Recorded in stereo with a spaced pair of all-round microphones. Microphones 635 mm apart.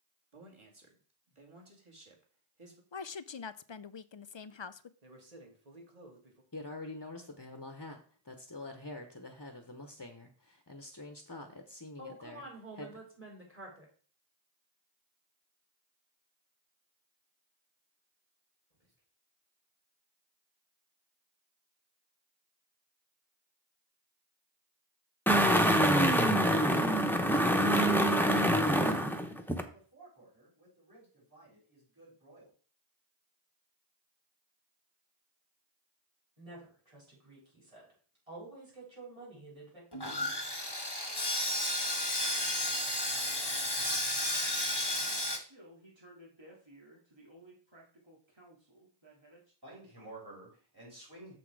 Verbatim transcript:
Bowen answered. They wanted his ship. His... Why should she not spend a week in the same house with... They were sitting fully clothed before... He had already noticed the Panama hat that still had hair to the head of the Mustanger, and a strange thought at seeing oh, it there... Oh, come on, Holden, had... let's mend the carpet. Never trust a Greek, he said. Always get your money in advance. Still, he turned a deaf ear to the only practical counsel that had a... Find him or her and swing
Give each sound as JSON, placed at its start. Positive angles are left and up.
{"t": 0.3, "sound": "a man speaking", "side_deg": -50, "distance_m": 2.5}
{"t": 2.9, "sound": "a woman speaking", "side_deg": 50, "distance_m": 0.5}
{"t": 5.0, "sound": "a man speaking", "side_deg": -75, "distance_m": 2.0}
{"t": 6.5, "sound": "a man speaking", "side_deg": 30, "distance_m": 0.9}
{"t": 12.0, "sound": "a woman speaking", "side_deg": -20, "distance_m": 3.5}
{"t": 18.7, "sound": "whispering", "side_deg": -80, "distance_m": 4.0}
{"t": 25.3, "sound": "a drill", "side_deg": 5, "distance_m": 0.8}
{"t": 29.7, "sound": "a man speaking", "side_deg": -35, "distance_m": 5.5}
{"t": 36.4, "sound": "a woman speaking", "side_deg": -65, "distance_m": 6.0}
{"t": 39.9, "sound": "sawing", "side_deg": 40, "distance_m": 1.5}
{"t": 45.5, "sound": "a man speaking", "side_deg": -45, "distance_m": 2.0}
{"t": 49.6, "sound": "a man speaking", "side_deg": -35, "distance_m": 5.5}